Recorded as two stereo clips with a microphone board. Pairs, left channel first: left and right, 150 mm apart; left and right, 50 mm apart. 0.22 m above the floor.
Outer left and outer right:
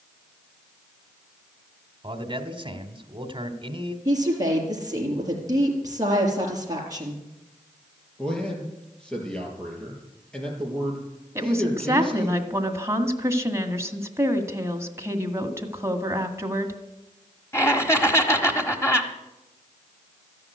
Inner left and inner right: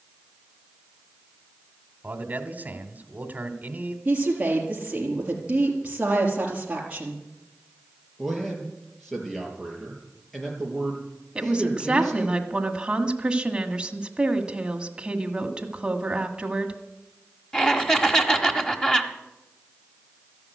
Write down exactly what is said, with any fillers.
While the deadly sands will turn any. He surveyed the scene with a deep sigh of satisfaction. Go ahead, said the operator, and at the word. It was exactly like one of Hans Christian Andersen's fairy tales, Katie wrote to Clover afterward.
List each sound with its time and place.
2.0 s a man speaking: 35° right (ahead or behind), 1.5 m
4.0 s a woman speaking: 25° right (ahead or behind), 4.5 m
8.2 s a man speaking: 5° left (ahead or behind), 4.5 m
11.3 s a woman speaking: 20° right (ahead or behind), 1.7 m
17.5 s laughter: 20° left (ahead or behind), 1.3 m